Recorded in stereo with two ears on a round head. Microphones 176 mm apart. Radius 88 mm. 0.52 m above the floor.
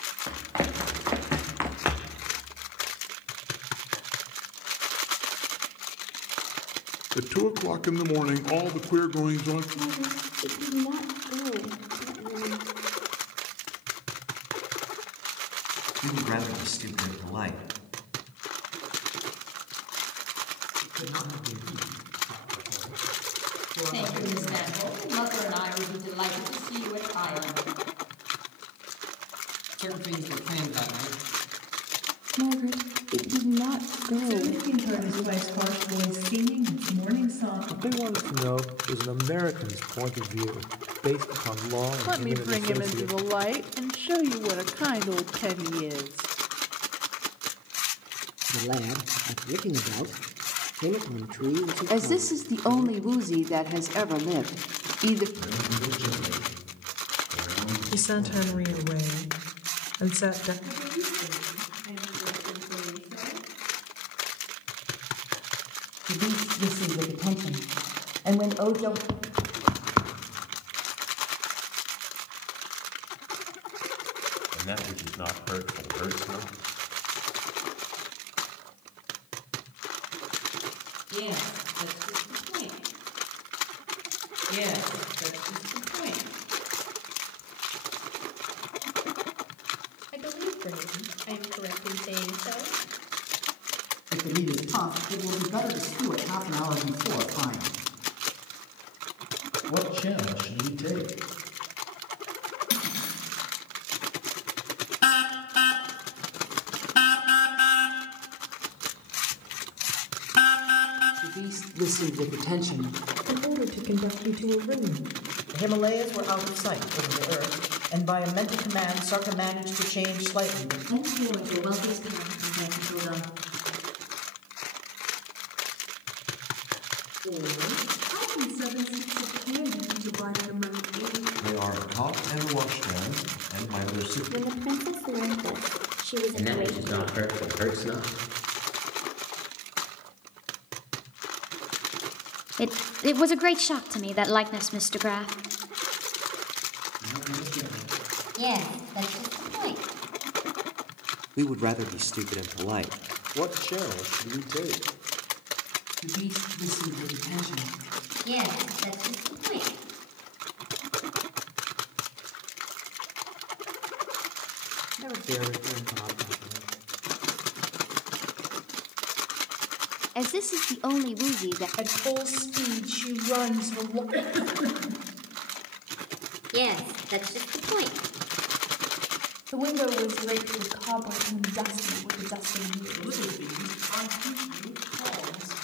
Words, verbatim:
At two o'clock in the morning, all the queer goings on. It did not go. You would rather be stupid and polite. It could not have been you. Thank you, Miss Mantle. Mother and I would be delighted to see you at Highland. Certain things were planned that night. Margaret, it did not go. Certain heard his wife's harsh voice singing its morning song. What they wanted to know was an American's point of view, based upon law and Let me bring him into the light and show you what a kind old pet he is. The lad, after looking about, came upon a tree which was As this is the only woozy that has ever lived, either he sent Henry away and sat down. The beast listened with attention, and when Ojo and that which is not hurtful hurts not. Yes, that's just the point. Yes, that's just the point. I believe, Brandon, I am correct in saying so. If the meat is tough, it will be better to stew it half an hour before frying. What channel should we take? The beast listened with attention. In order to conduct you to a room. The Himalayas were out of sight over the earth, and by a mental command, Sarka managed to change slightly. Let's hear what your wealthiest character can to them. Or, I can seven sticks of candy to buy them among eight. They are a cot and a washstand, and my other soup. When the princess learned this, she was And that which is not hurtful hurts not. It, it was a great shock to me, that likeness, Mister Graff. Yes, that's just the point. We would rather be stupid and polite. What channel should we take? The beast listened with attention. Yes, that's just the point. Never fear it. As this is the only woozy that at full speed she runs her walk. Yes, that's just the point. The window was draped with cobwebs and dusty with the dusting years. Little things are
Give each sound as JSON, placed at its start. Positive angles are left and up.
{"t": 0.3, "sound": "running footsteps", "side_deg": -20, "distance_m": 3.5}
{"t": 7.2, "sound": "a man speaking", "side_deg": 35, "distance_m": 1.0}
{"t": 9.8, "sound": "a woman speaking", "side_deg": 30, "distance_m": 1.8}
{"t": 16.0, "sound": "a man speaking", "side_deg": 75, "distance_m": 4.0}
{"t": 20.8, "sound": "a man speaking", "side_deg": -80, "distance_m": 5.5}
{"t": 23.9, "sound": "a woman speaking", "side_deg": 30, "distance_m": 5.0}
{"t": 29.8, "sound": "a man speaking", "side_deg": 50, "distance_m": 3.5}
{"t": 32.4, "sound": "a woman speaking", "side_deg": -20, "distance_m": 1.2}
{"t": 34.2, "sound": "a woman speaking", "side_deg": -50, "distance_m": 3.5}
{"t": 37.7, "sound": "a man speaking", "side_deg": -15, "distance_m": 1.0}
{"t": 42.1, "sound": "a woman speaking", "side_deg": -10, "distance_m": 0.6}
{"t": 48.5, "sound": "a man speaking", "side_deg": -45, "distance_m": 0.9}
{"t": 51.9, "sound": "a woman speaking", "side_deg": -15, "distance_m": 1.0}
{"t": 55.4, "sound": "a man speaking", "side_deg": 50, "distance_m": 8.5}
{"t": 57.9, "sound": "a woman speaking", "side_deg": 65, "distance_m": 1.6}
{"t": 60.6, "sound": "a woman speaking", "side_deg": -65, "distance_m": 7.5}
{"t": 66.1, "sound": "a woman speaking", "side_deg": -15, "distance_m": 2.0}
{"t": 69.1, "sound": "knocking", "side_deg": -20, "distance_m": 0.5}
{"t": 74.5, "sound": "a man speaking", "side_deg": 15, "distance_m": 2.0}
{"t": 81.1, "sound": "a woman speaking", "side_deg": -30, "distance_m": 6.0}
{"t": 84.5, "sound": "a woman speaking", "side_deg": 35, "distance_m": 9.0}
{"t": 90.1, "sound": "a woman speaking", "side_deg": 40, "distance_m": 2.0}
{"t": 94.1, "sound": "a man speaking", "side_deg": 15, "distance_m": 4.5}
{"t": 99.7, "sound": "a man speaking", "side_deg": 60, "distance_m": 3.5}
{"t": 102.7, "sound": "cutlery clinking", "side_deg": 80, "distance_m": 5.5}
{"t": 105.0, "sound": "a car horn", "side_deg": 45, "distance_m": 2.0}
{"t": 111.2, "sound": "a woman speaking", "side_deg": -20, "distance_m": 1.7}
{"t": 113.3, "sound": "a woman speaking", "side_deg": -60, "distance_m": 1.4}
{"t": 115.5, "sound": "a man speaking", "side_deg": 20, "distance_m": 3.0}
{"t": 120.9, "sound": "a woman speaking", "side_deg": -75, "distance_m": 6.0}
{"t": 127.2, "sound": "a woman speaking", "side_deg": -80, "distance_m": 6.0}
{"t": 131.4, "sound": "a man speaking", "side_deg": 35, "distance_m": 3.5}
{"t": 134.3, "sound": "a woman speaking", "side_deg": -35, "distance_m": 1.7}
{"t": 136.3, "sound": "a man speaking", "side_deg": 15, "distance_m": 6.5}
{"t": 142.6, "sound": "a woman speaking", "side_deg": 5, "distance_m": 1.0}
{"t": 147.0, "sound": "a man speaking", "side_deg": 80, "distance_m": 6.5}
{"t": 148.4, "sound": "a woman speaking", "side_deg": -20, "distance_m": 4.0}
{"t": 151.4, "sound": "a man speaking", "side_deg": -30, "distance_m": 0.9}
{"t": 153.3, "sound": "a man speaking", "side_deg": 20, "distance_m": 1.3}
{"t": 156.0, "sound": "a woman speaking", "side_deg": 60, "distance_m": 4.5}
{"t": 158.2, "sound": "a woman speaking", "side_deg": -50, "distance_m": 3.5}
{"t": 165.0, "sound": "a man speaking", "side_deg": -15, "distance_m": 1.3}
{"t": 170.2, "sound": "a woman speaking", "side_deg": 5, "distance_m": 0.6}
{"t": 171.8, "sound": "a woman speaking", "side_deg": -5, "distance_m": 2.5}
{"t": 174.1, "sound": "a giggle", "side_deg": -55, "distance_m": 8.0}
{"t": 176.5, "sound": "a woman speaking", "side_deg": -50, "distance_m": 1.5}
{"t": 179.5, "sound": "a woman speaking", "side_deg": -15, "distance_m": 2.5}
{"t": 183.0, "sound": "a man speaking", "side_deg": 80, "distance_m": 6.5}